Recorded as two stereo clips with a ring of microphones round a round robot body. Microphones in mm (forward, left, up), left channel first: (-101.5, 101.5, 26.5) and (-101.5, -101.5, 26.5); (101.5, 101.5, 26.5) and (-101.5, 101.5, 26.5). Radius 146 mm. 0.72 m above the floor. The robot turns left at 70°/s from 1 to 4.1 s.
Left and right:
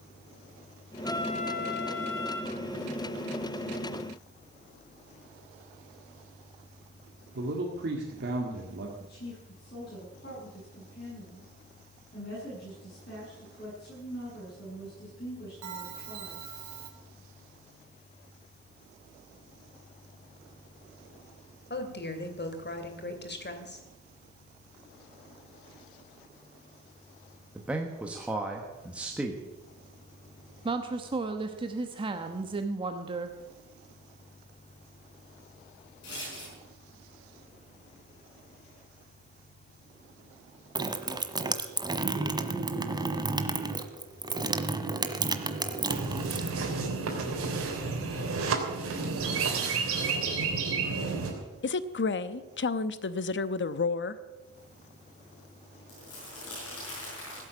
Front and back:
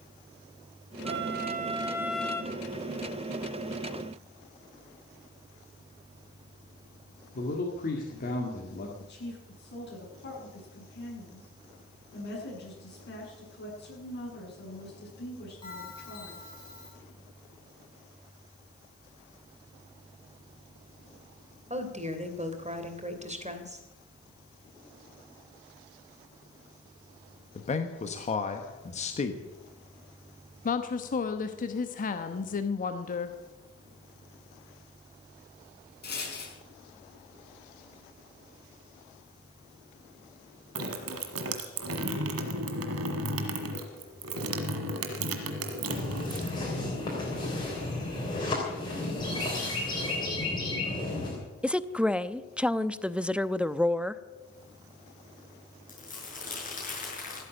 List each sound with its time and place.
1.1 s a flute: 170° left, 1.9 m; by 2.4 s 75° left, 1.9 m
7.3 s a man speaking: 50° right, 1.9 m
9.0 s a woman speaking: 35° left, 9 m
15.6 s a bell: 75° right, 2.5 m
21.7 s a woman speaking: 125° left, 3 m
27.6 s a man speaking: 10° right, 1.2 m
30.6 s a woman speaking: 30° right, 1.0 m
36.0 s a rattle: 35° left, 6.5 m
40.8 s dripping: 160° right, 1.4 m
45.9 s a bird: 75° right, 3.5 m
51.6 s a woman speaking: 95° left, 0.8 m
55.9 s crumpling: 50° left, 6.5 m